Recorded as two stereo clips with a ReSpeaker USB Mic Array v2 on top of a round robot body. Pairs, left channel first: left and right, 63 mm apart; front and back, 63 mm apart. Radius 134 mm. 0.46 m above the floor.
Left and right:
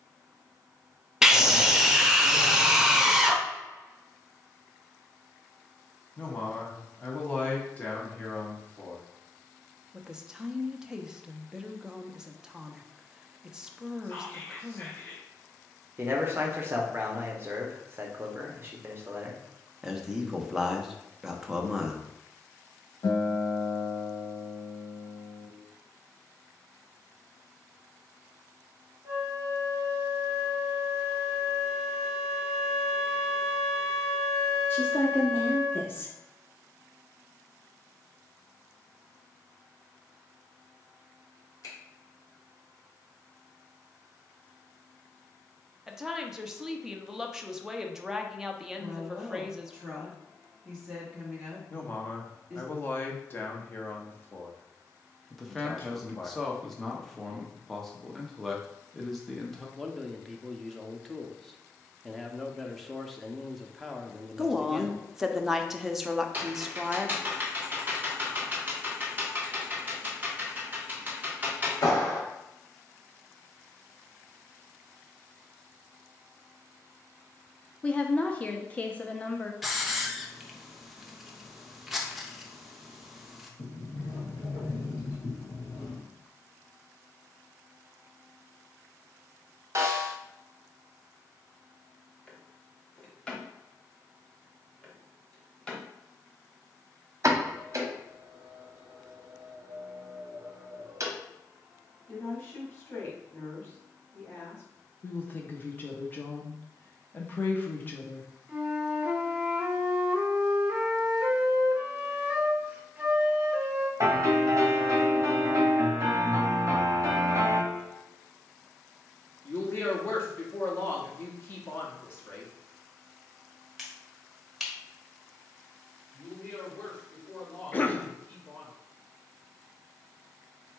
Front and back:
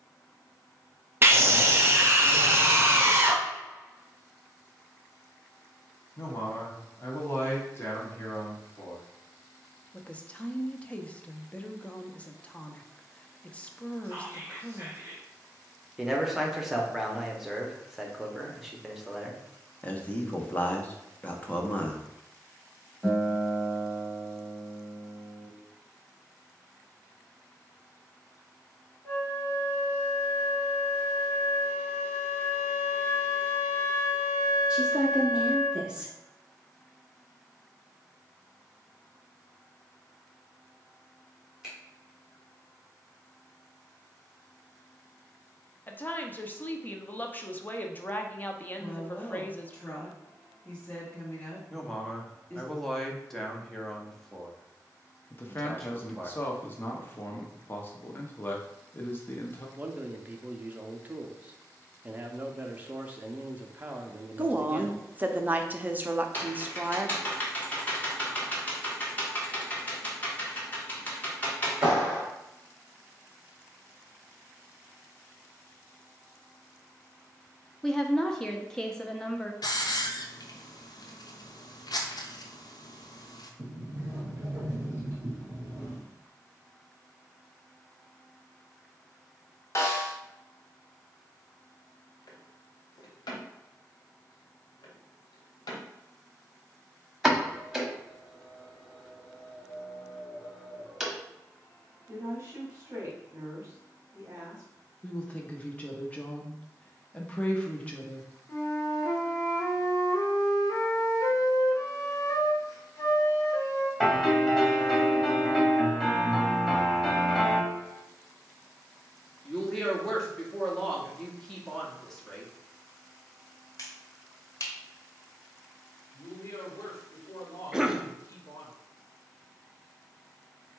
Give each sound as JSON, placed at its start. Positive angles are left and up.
{"t": 1.2, "sound": "a scream", "azimuth_deg": -170, "distance_m": 0.8}
{"t": 6.2, "sound": "a man speaking", "azimuth_deg": 35, "distance_m": 1.6}
{"t": 9.9, "sound": "a woman speaking", "azimuth_deg": -30, "distance_m": 0.7}
{"t": 14.0, "sound": "whispering", "azimuth_deg": 135, "distance_m": 2.0}
{"t": 16.0, "sound": "a man speaking", "azimuth_deg": -100, "distance_m": 0.9}
{"t": 19.8, "sound": "a man speaking", "azimuth_deg": -15, "distance_m": 0.9}
{"t": 23.0, "sound": "a guitar", "azimuth_deg": 105, "distance_m": 1.3}
{"t": 29.1, "sound": "a flute", "azimuth_deg": -50, "distance_m": 1.6}
{"t": 34.7, "sound": "a woman speaking", "azimuth_deg": 115, "distance_m": 0.9}
{"t": 41.6, "sound": "a finger snap", "azimuth_deg": 100, "distance_m": 2.0}
{"t": 45.9, "sound": "a woman speaking", "azimuth_deg": -15, "distance_m": 0.8}
{"t": 48.8, "sound": "a woman speaking", "azimuth_deg": -20, "distance_m": 1.4}
{"t": 51.7, "sound": "a man speaking", "azimuth_deg": 80, "distance_m": 1.1}
{"t": 55.3, "sound": "a man speaking", "azimuth_deg": 0, "distance_m": 0.8}
{"t": 59.8, "sound": "a man speaking", "azimuth_deg": 170, "distance_m": 0.7}
{"t": 64.4, "sound": "a woman speaking", "azimuth_deg": -170, "distance_m": 0.7}
{"t": 66.3, "sound": "typing on a keyboard", "azimuth_deg": -50, "distance_m": 1.6}
{"t": 71.8, "sound": "a clap", "azimuth_deg": 105, "distance_m": 2.0}
{"t": 77.8, "sound": "a woman speaking", "azimuth_deg": 65, "distance_m": 0.7}
{"t": 79.6, "sound": "a hiss", "azimuth_deg": -5, "distance_m": 0.7}
{"t": 83.6, "sound": "a sliding door", "azimuth_deg": 120, "distance_m": 1.8}
{"t": 89.8, "sound": "a snare drum", "azimuth_deg": -45, "distance_m": 0.8}
{"t": 92.3, "sound": "a drawer", "azimuth_deg": 10, "distance_m": 0.9}
{"t": 97.2, "sound": "a pop", "azimuth_deg": -95, "distance_m": 1.3}
{"t": 102.1, "sound": "a woman speaking", "azimuth_deg": 130, "distance_m": 2.0}
{"t": 105.0, "sound": "a woman speaking", "azimuth_deg": 55, "distance_m": 0.8}
{"t": 108.5, "sound": "a flute", "azimuth_deg": -25, "distance_m": 0.9}
{"t": 114.0, "sound": "a piano", "azimuth_deg": -80, "distance_m": 1.7}
{"t": 119.4, "sound": "a woman speaking", "azimuth_deg": 75, "distance_m": 1.5}
{"t": 123.8, "sound": "a finger snap", "azimuth_deg": -5, "distance_m": 1.4}
{"t": 126.1, "sound": "a woman speaking", "azimuth_deg": 30, "distance_m": 1.3}
{"t": 127.7, "sound": "a cough", "azimuth_deg": 110, "distance_m": 0.7}